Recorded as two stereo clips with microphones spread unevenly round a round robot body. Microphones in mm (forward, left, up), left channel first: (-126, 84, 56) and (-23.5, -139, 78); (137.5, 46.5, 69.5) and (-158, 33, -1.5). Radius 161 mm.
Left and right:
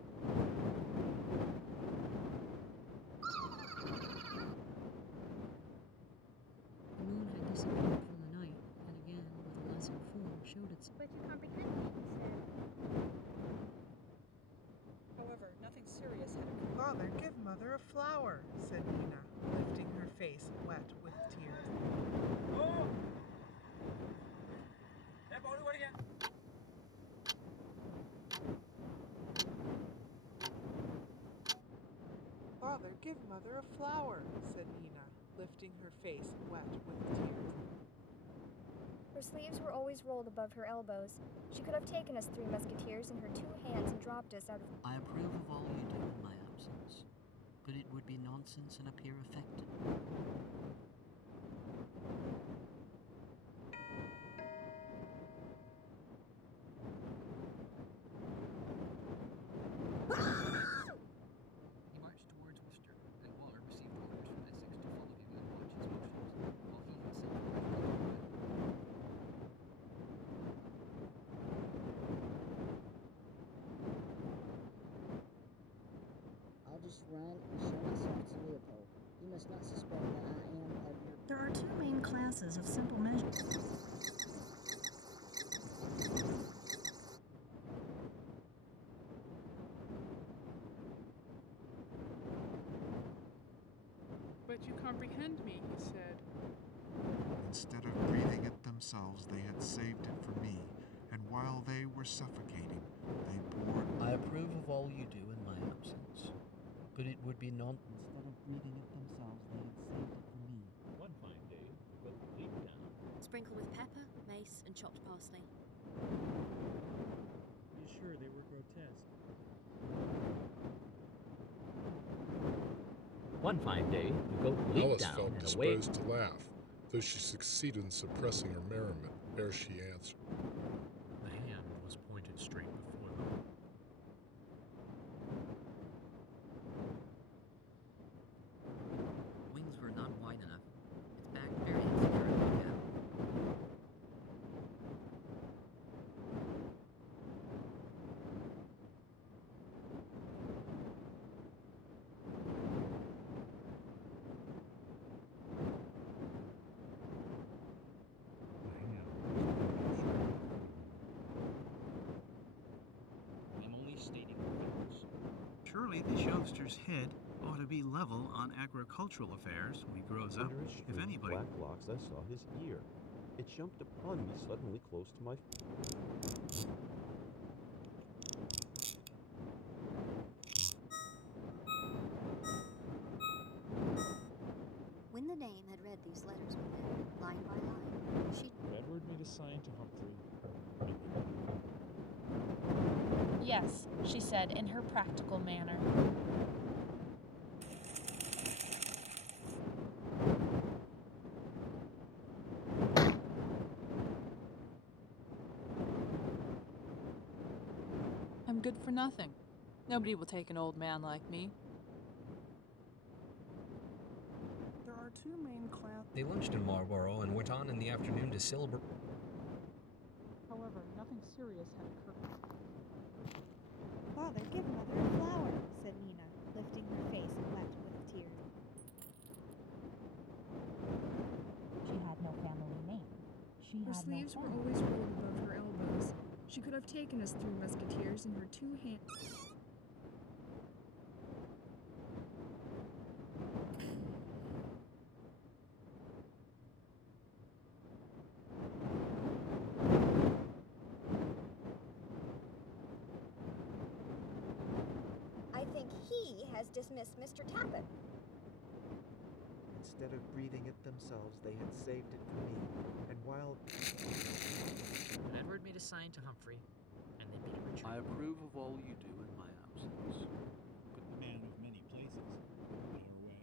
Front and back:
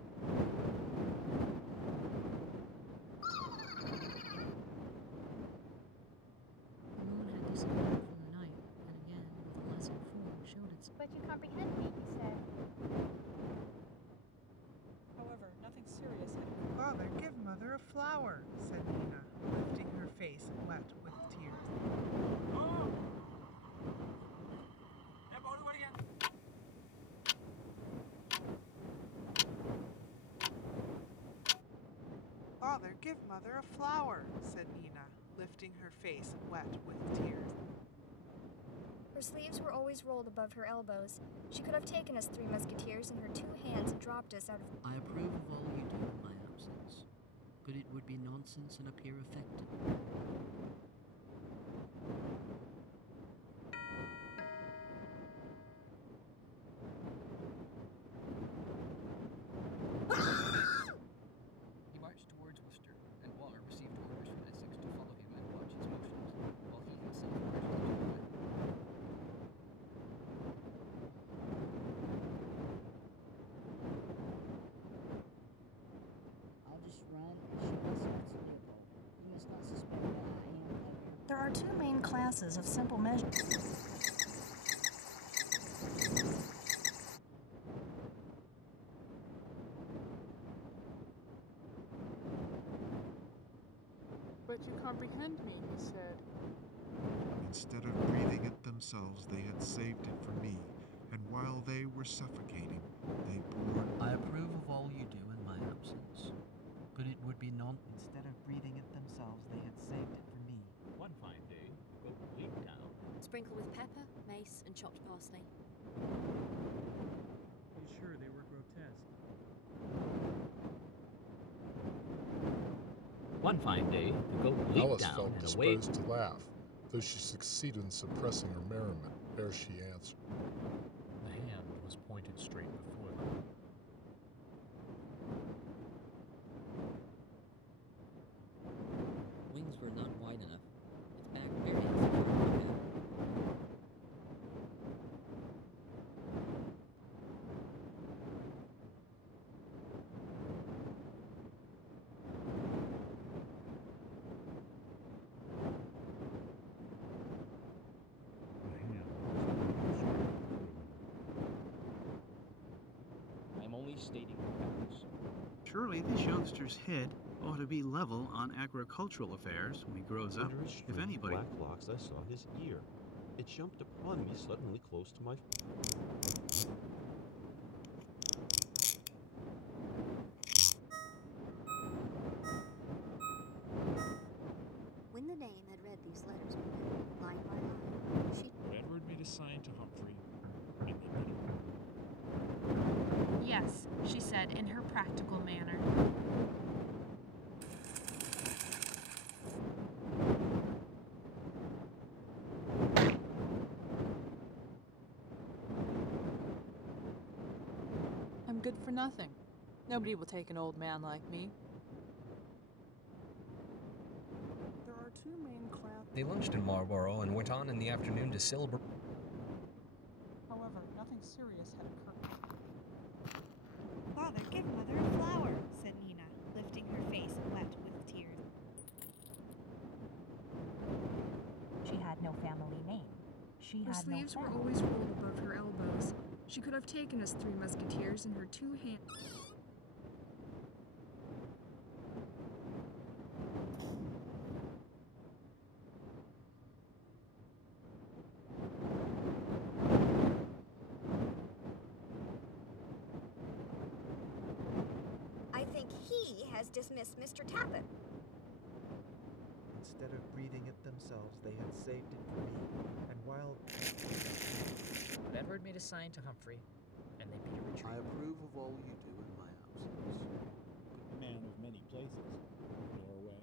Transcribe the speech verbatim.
The moon had disappeared from the night, and again, with a lesser form, showed itself. But you comprehend me, he said. However, nothing serious happened. Father, give Mother a flower, said Nina, lifting her face wet with tears. Oh! Yep, I'll do it again. Father, give Mother a flower, said Nina, lifting her face wet with tears. Her sleeves were always rolled above her elbows. She could have taken us three musketeers in her two hands and dropped us out of... I approve of all you do in my absence, but it would be nonsense and appear affected. He marched towards Worcester, and Waller received orders from Essex to follow him and watch his motions, while he himself... Just run and show myself to Leopold. You must not suspect that I am of your... There are two main classes of simple measures. But you comprehend me, he said. Instead of breathing it themselves, they had saved it for me, and while they were suffocating, they poured... I approve of all you do in my absence. But it would be non... Instead of breathing it themselves, they had saved it for me. One fine day, we built Cape Town. Sprinkled with pepper, mace, and chopped parsley. To be sure, they were grotesque. One fine day, we built Cape Alice Town felt disposed away... to laugh, though she succeeded in suppressing her merriment ere she answered. The hand was pointed straight before them. Wings were not wide enough. Its back very flat. I'm only stating facts. Surely this youngster's head ought to be level on agricultural affairs when he grows up, if anybody. Black locks, I saw his ear. It jumped upon me suddenly close to my... When the dame had read these letters line by line, she... Edward made a sign to Humphrey. Yes, she said in her practical manner. I'm good for nothing. Nobody will take an old man like me. There are two main classes. They lunched in Marlborough and went on in the afternoon to Silver. However, nothing serious had occurred. Father, give Mother a flower, said Nina, lifting her face wet with tears. She had no family name. She her had sleeves no were always rolled above her elbows. She could have taken us three musketeers in her two hands. I think he has dismissed Mister Tappet. Instead of breathing it themselves, they had saved it for me, and while... Edward made a sign to Humphrey, and they beat a retreat. I approve of all you do in my absence. The man of many places, Norway,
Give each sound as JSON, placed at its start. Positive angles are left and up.
{"t": 3.2, "sound": "laughter", "azimuth_deg": -50}
{"t": 7.0, "sound": "a woman speaking", "azimuth_deg": 170}
{"t": 11.0, "sound": "a woman speaking", "azimuth_deg": -10}
{"t": 15.2, "sound": "a woman speaking", "azimuth_deg": -120}
{"t": 16.8, "sound": "a woman speaking", "azimuth_deg": 140}
{"t": 21.1, "sound": "a shout", "azimuth_deg": 155}
{"t": 25.9, "sound": "ticking", "azimuth_deg": 10}
{"t": 32.6, "sound": "a woman speaking", "azimuth_deg": 5}
{"t": 39.1, "sound": "a woman speaking", "azimuth_deg": 35}
{"t": 44.8, "sound": "a man speaking", "azimuth_deg": 135}
{"t": 53.7, "sound": "a doorbell", "azimuth_deg": 45}
{"t": 60.1, "sound": "a scream", "azimuth_deg": 40}
{"t": 61.9, "sound": "a man speaking", "azimuth_deg": -35}
{"t": 76.7, "sound": "a man speaking", "azimuth_deg": -140}
{"t": 81.3, "sound": "a woman speaking", "azimuth_deg": -15}
{"t": 83.3, "sound": "an alarm", "azimuth_deg": 10}
{"t": 94.5, "sound": "a woman speaking", "azimuth_deg": 90}
{"t": 97.4, "sound": "a man speaking", "azimuth_deg": 140}
{"t": 104.0, "sound": "a man speaking", "azimuth_deg": 170}
{"t": 107.9, "sound": "a man speaking", "azimuth_deg": 5}
{"t": 111.0, "sound": "a man speaking", "azimuth_deg": 0}
{"t": 113.2, "sound": "a woman speaking", "azimuth_deg": -60}
{"t": 117.8, "sound": "a man speaking", "azimuth_deg": -125}
{"t": 123.4, "sound": "a man speaking", "azimuth_deg": 30}
{"t": 124.8, "sound": "a man speaking", "azimuth_deg": -110}
{"t": 131.2, "sound": "a man speaking", "azimuth_deg": -80}
{"t": 139.5, "sound": "a man speaking", "azimuth_deg": 110}
{"t": 158.6, "sound": "a man speaking", "azimuth_deg": -60}
{"t": 163.6, "sound": "a man speaking", "azimuth_deg": -85}
{"t": 165.7, "sound": "a man speaking", "azimuth_deg": 85}
{"t": 170.4, "sound": "a man speaking", "azimuth_deg": 40}
{"t": 175.5, "sound": "cutlery clinking", "azimuth_deg": 5}
{"t": 180.9, "sound": "a ringtone", "azimuth_deg": 160}
{"t": 185.1, "sound": "a woman speaking", "azimuth_deg": -140}
{"t": 188.6, "sound": "a man speaking", "azimuth_deg": 40}
{"t": 190.4, "sound": "hammering", "azimuth_deg": -130}
{"t": 193.4, "sound": "a woman speaking", "azimuth_deg": -135}
{"t": 197.6, "sound": "a bird", "azimuth_deg": -130}
{"t": 203.0, "sound": "a thud", "azimuth_deg": -170}
{"t": 208.5, "sound": "a woman speaking", "azimuth_deg": 155}
{"t": 214.8, "sound": "a woman speaking", "azimuth_deg": -145}
{"t": 216.2, "sound": "a man speaking", "azimuth_deg": 65}
{"t": 220.5, "sound": "a woman speaking", "azimuth_deg": 20}
{"t": 222.2, "sound": "footsteps", "azimuth_deg": 35}
{"t": 224.2, "sound": "a woman speaking", "azimuth_deg": 35}
{"t": 228.8, "sound": "a dropped coin", "azimuth_deg": -20}
{"t": 231.8, "sound": "a woman speaking", "azimuth_deg": 10}
{"t": 233.9, "sound": "a woman speaking", "azimuth_deg": 50}
{"t": 239.1, "sound": "a cupboard door", "azimuth_deg": -75}
{"t": 243.7, "sound": "a gunshot", "azimuth_deg": -100}
{"t": 255.5, "sound": "a woman speaking", "azimuth_deg": 40}
{"t": 259.7, "sound": "a man speaking", "azimuth_deg": 150}
{"t": 263.7, "sound": "crumpling", "azimuth_deg": 100}
{"t": 265.3, "sound": "a man speaking", "azimuth_deg": -60}
{"t": 267.8, "sound": "a man speaking", "azimuth_deg": -155}
{"t": 271.1, "sound": "a man speaking", "azimuth_deg": -75}